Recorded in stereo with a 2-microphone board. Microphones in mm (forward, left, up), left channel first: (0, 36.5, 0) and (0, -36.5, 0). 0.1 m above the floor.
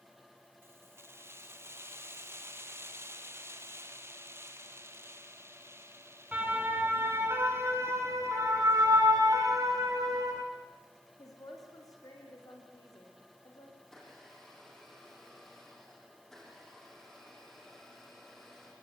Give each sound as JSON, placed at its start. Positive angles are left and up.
{"t": 0.6, "sound": "keys jangling", "side_deg": -35, "distance_m": 1.7}
{"t": 6.3, "sound": "a siren", "side_deg": -20, "distance_m": 3.5}
{"t": 11.2, "sound": "a woman speaking", "side_deg": 55, "distance_m": 7.5}
{"t": 13.8, "sound": "a blender", "side_deg": 10, "distance_m": 7.0}